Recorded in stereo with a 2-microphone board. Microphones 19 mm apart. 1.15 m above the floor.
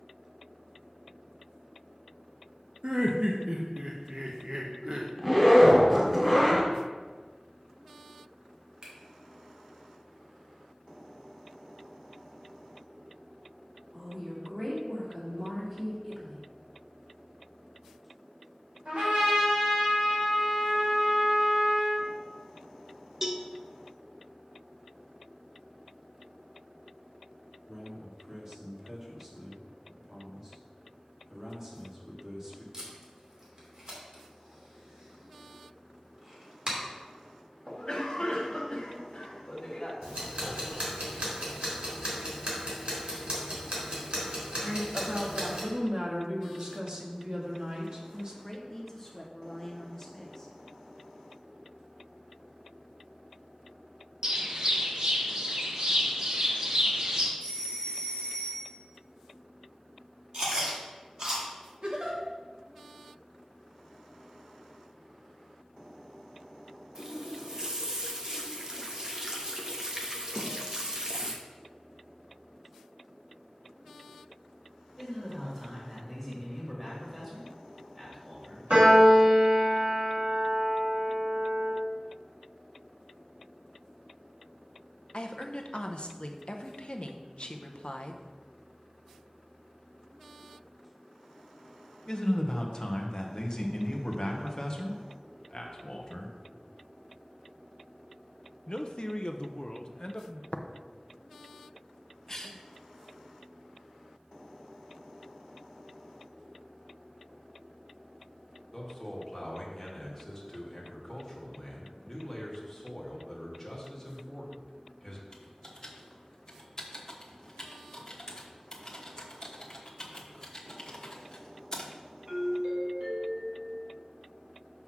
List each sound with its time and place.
2.8 s laughter: 55° right (ahead or behind), 0.9 m
5.2 s a zipper: 5° right (ahead or behind), 2.5 m
8.8 s a finger snap: 45° right (ahead or behind), 1.8 m
13.9 s a woman speaking: 30° right (ahead or behind), 2.5 m
18.9 s a trumpet: 80° right, 3 m
23.2 s a cowbell: 20° right (ahead or behind), 0.7 m
27.7 s a man speaking: 30° right (ahead or behind), 2 m
32.7 s tape being pulled: 30° right (ahead or behind), 2.5 m
37.7 s a cough: 40° left (ahead or behind), 1.3 m
40.0 s ticking: 70° right (ahead or behind), 3.5 m
44.6 s a woman speaking: 30° right (ahead or behind), 1.4 m
48.4 s a woman speaking: 25° left (ahead or behind), 1.1 m
54.2 s a bird: 35° right (ahead or behind), 1.0 m
57.4 s a doorbell: 70° right (ahead or behind), 4 m
60.3 s chewing: 45° right (ahead or behind), 1.9 m
61.8 s a giggle: 55° right (ahead or behind), 1.5 m
67.0 s a running tap: 30° right (ahead or behind), 1.0 m
70.3 s a snare drum: 40° right (ahead or behind), 3.5 m
75.0 s a man speaking: centre (ahead or behind), 2.5 m
78.7 s a piano: 70° right (ahead or behind), 3 m
85.1 s a woman speaking: 60° left (ahead or behind), 0.7 m
92.1 s a man speaking: 35° left (ahead or behind), 1.0 m
98.7 s a man speaking: 45° left (ahead or behind), 0.6 m
100.5 s tapping: 70° left (ahead or behind), 0.5 m
102.3 s a cough: 25° left (ahead or behind), 0.5 m
108.7 s a man speaking: 20° left (ahead or behind), 1.7 m
115.3 s typing on a keyboard: 35° left (ahead or behind), 1.1 m
122.3 s a doorbell: 70° right (ahead or behind), 3 m